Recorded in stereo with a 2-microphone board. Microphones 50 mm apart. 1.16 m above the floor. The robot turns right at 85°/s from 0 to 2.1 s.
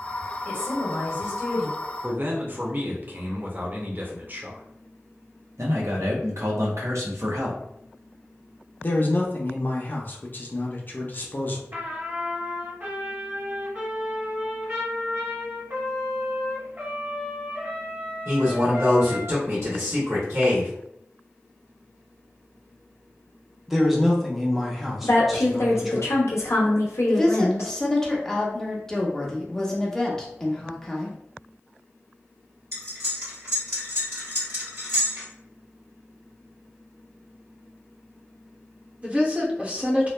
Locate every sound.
0.5 s a woman speaking: 35° left, 1.3 m; by 1.8 s 150° left, 1.3 m
2.0 s a man speaking: 45° right (ahead or behind), 0.6 m; by 4.6 s 40° right (ahead or behind), 0.6 m
5.6 s a man speaking: 80° right, 0.8 m
8.8 s a man speaking: 40° left (ahead or behind), 0.5 m
11.7 s a trumpet: 55° right (ahead or behind), 1.7 m
18.2 s a man speaking: 65° right (ahead or behind), 1.4 m
23.7 s a man speaking: 5° right (ahead or behind), 0.6 m
25.0 s a woman speaking: 70° left (ahead or behind), 0.7 m
27.1 s a woman speaking: 5° left (ahead or behind), 0.6 m
32.7 s cutlery clinking: 75° right (ahead or behind), 1.8 m
39.0 s a woman speaking: 30° right (ahead or behind), 0.7 m